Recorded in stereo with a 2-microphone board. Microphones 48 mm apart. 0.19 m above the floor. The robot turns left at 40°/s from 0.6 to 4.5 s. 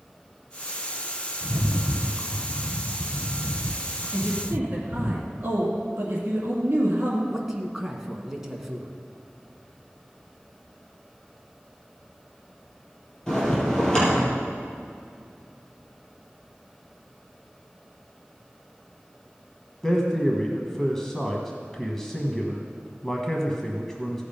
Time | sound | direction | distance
1.4 | a rattle | 20° right | 1.2 m
4.1 | a man speaking | 15° right (ahead or behind) | 2 m
7.3 | a man speaking | 5° right (ahead or behind) | 1.6 m
13.3 | a bell | 15° left (ahead or behind) | 4.5 m
19.8 | a man speaking | 10° left (ahead or behind) | 1.0 m